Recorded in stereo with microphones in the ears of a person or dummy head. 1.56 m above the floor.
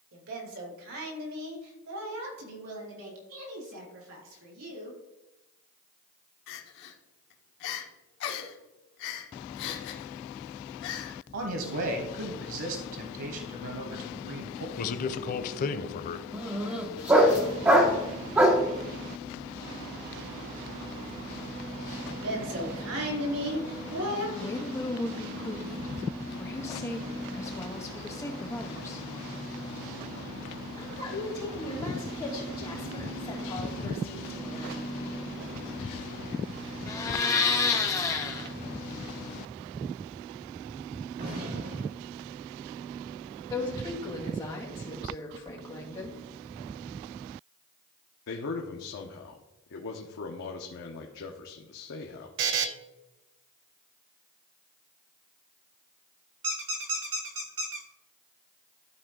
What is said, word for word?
You've been so kind to me that I ought to be willing to make any sacrifice for you. On his way, he couldn't resist the temptation to run over to the green pole. It was a difficult thing for her. You've been so kind to me that I have great will would be prudent for his sake as well as for the sake of others. I thought you were taking your last picture, Jasper, said Polly bursting into tears. There was a twinkle in his eye as he observed Frank Langdon. They heard of him somehow. It wasn't for a modest man like Jefferson to say how.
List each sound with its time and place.
0.1 s a woman speaking: 65° right (ahead or behind), 2.5 m; by 5.0 s 90° right, 5 m
6.5 s crying: 70° left (ahead or behind), 1.3 m
11.3 s a man speaking: 75° right (ahead or behind), 1.2 m
14.8 s a man speaking: 50° left (ahead or behind), 0.7 m
16.3 s a dog barking: 5° right (ahead or behind), 1.0 m
22.1 s a woman speaking: 90° right, 4 m
24.4 s a woman speaking: 15° left (ahead or behind), 0.8 m
30.8 s a woman speaking: 30° left (ahead or behind), 3.5 m
36.9 s a blender: 15° left (ahead or behind), 0.8 m
41.2 s an explosion: 45° right (ahead or behind), 1.7 m
43.5 s a woman speaking: 20° left (ahead or behind), 2 m
48.3 s a man speaking: 65° left (ahead or behind), 1.0 m
52.4 s a buzzer: 65° right (ahead or behind), 0.7 m
56.4 s a squeak: 20° right (ahead or behind), 0.7 m